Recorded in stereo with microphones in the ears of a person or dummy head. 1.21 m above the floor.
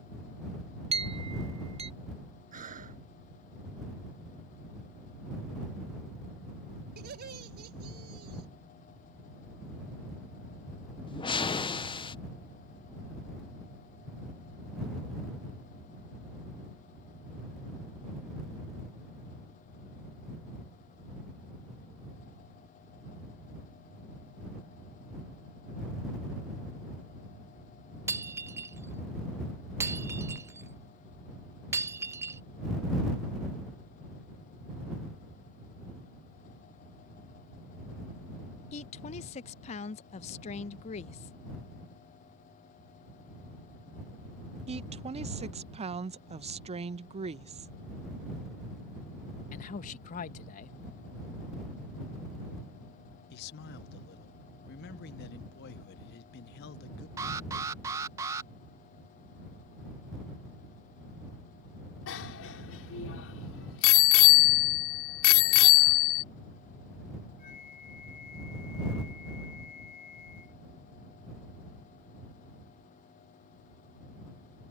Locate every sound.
0.9 s a clink: 30° right (ahead or behind)
2.5 s breathing: 40° right (ahead or behind)
7.0 s laughter: 55° right (ahead or behind)
11.1 s a whoosh: 20° left (ahead or behind)
28.1 s breaking glass: 15° right (ahead or behind)
38.7 s a woman speaking: 40° left (ahead or behind)
44.7 s a woman speaking: 35° right (ahead or behind)
49.5 s a man speaking: 45° left (ahead or behind)
53.3 s a man speaking: 55° left (ahead or behind)
57.2 s an alarm: 15° right (ahead or behind)
62.1 s a bicycle bell: 75° left (ahead or behind)
67.4 s a flute: 50° left (ahead or behind)